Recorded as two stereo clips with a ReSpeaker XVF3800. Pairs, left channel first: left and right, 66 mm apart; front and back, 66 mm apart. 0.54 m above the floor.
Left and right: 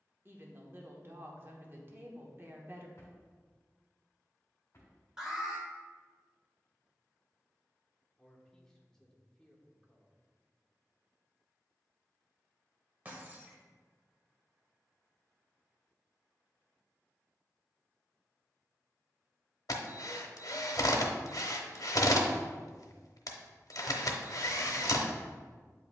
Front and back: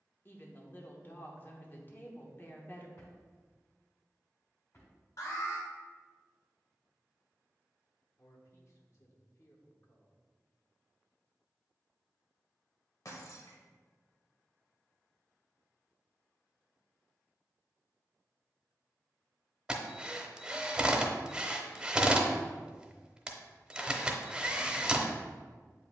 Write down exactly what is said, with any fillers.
Even the little dogs under the table bear better or peace with such a fearful cause.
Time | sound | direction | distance
0.2 | a woman speaking | 45° right | 1.0 m
3.0 | a drawer | 45° left | 2.0 m
5.2 | an alarm | 10° right | 2.0 m
8.2 | a man speaking | 10° left | 1.2 m
13.1 | breaking glass | 30° right | 1.3 m
19.7 | a drill | 105° left | 0.8 m